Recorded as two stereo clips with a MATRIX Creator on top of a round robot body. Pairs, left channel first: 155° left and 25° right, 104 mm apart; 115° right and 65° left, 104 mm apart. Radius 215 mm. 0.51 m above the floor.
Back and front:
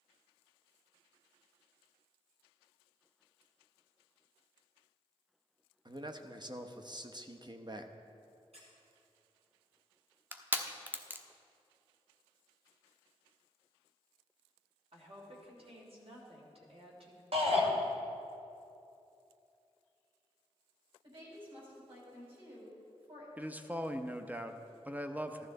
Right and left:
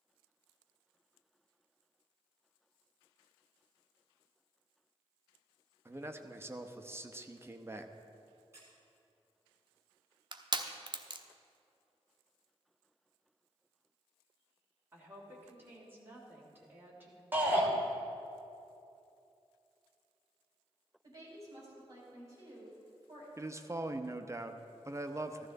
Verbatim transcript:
I've been asking myself since he came back, I hope it contains nothing to add to the... Oh! The babies must have liked them too, for... It is folly, no doubt, but I love him.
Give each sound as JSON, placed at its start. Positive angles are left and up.
{"t": 5.8, "sound": "a man speaking", "azimuth_deg": 10, "distance_m": 1.0}
{"t": 8.5, "sound": "a squeak", "azimuth_deg": 5, "distance_m": 3.0}
{"t": 10.3, "sound": "crushing", "azimuth_deg": 45, "distance_m": 1.0}
{"t": 14.9, "sound": "a woman speaking", "azimuth_deg": -5, "distance_m": 3.0}
{"t": 17.3, "sound": "a shout", "azimuth_deg": -5, "distance_m": 2.5}
{"t": 21.0, "sound": "a woman speaking", "azimuth_deg": 10, "distance_m": 4.5}
{"t": 23.4, "sound": "a man speaking", "azimuth_deg": 40, "distance_m": 0.9}